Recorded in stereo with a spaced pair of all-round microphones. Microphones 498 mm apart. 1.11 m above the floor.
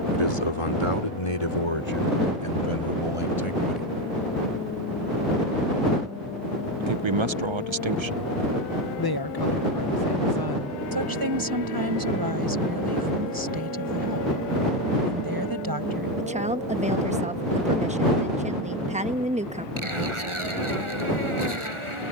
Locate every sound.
0.1 s a man speaking: 80° left
6.8 s a man speaking: 65° right (ahead or behind)
9.0 s a woman speaking: 45° left (ahead or behind)
10.9 s a woman speaking: 45° right (ahead or behind)
16.2 s a woman speaking: 15° right (ahead or behind)
19.8 s a zipper: 70° right (ahead or behind)